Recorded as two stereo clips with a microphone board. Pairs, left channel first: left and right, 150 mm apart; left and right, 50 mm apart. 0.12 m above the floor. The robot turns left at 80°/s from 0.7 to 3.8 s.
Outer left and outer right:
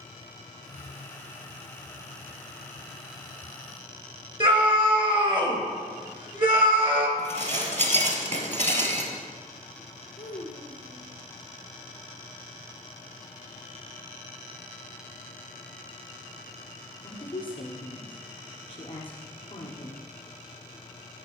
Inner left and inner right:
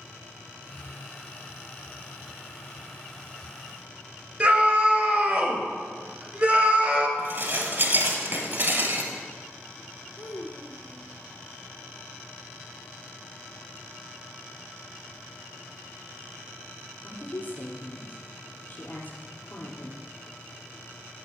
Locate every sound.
4.4 s a scream: 35° right (ahead or behind), 1.7 m
7.2 s dishes clattering: 50° right (ahead or behind), 1.4 m
10.2 s a child speaking: 45° left (ahead or behind), 3 m
17.0 s a woman speaking: 35° left (ahead or behind), 2.5 m